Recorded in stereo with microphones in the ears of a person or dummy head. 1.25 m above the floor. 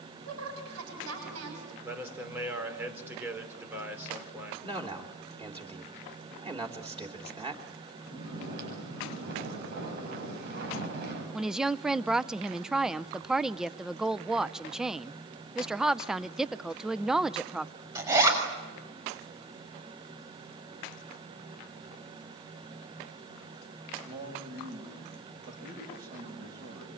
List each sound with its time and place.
0.2 s a woman speaking: 90° right, 8 m; by 1.7 s 85° right, 7.5 m
1.8 s a man speaking: 10° right (ahead or behind), 4.5 m
4.6 s a man speaking: 30° right (ahead or behind), 3 m
8.1 s snoring: 60° right (ahead or behind), 9 m
11.3 s a woman speaking: 5° right (ahead or behind), 0.5 m
17.9 s a zipper: 15° right (ahead or behind), 6 m
24.0 s a man speaking: 60° right (ahead or behind), 5 m